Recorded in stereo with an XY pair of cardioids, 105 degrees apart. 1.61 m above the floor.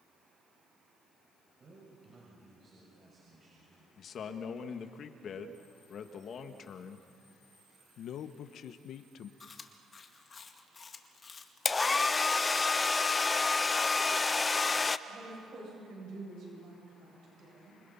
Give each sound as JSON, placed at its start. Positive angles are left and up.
{"t": 1.6, "sound": "a man speaking", "azimuth_deg": -40, "distance_m": 7.0}
{"t": 4.0, "sound": "a man speaking", "azimuth_deg": 55, "distance_m": 2.0}
{"t": 8.0, "sound": "a man speaking", "azimuth_deg": 70, "distance_m": 1.2}
{"t": 9.4, "sound": "chewing", "azimuth_deg": 35, "distance_m": 2.0}
{"t": 11.7, "sound": "a hair dryer", "azimuth_deg": 25, "distance_m": 0.6}
{"t": 15.1, "sound": "a woman speaking", "azimuth_deg": -60, "distance_m": 9.0}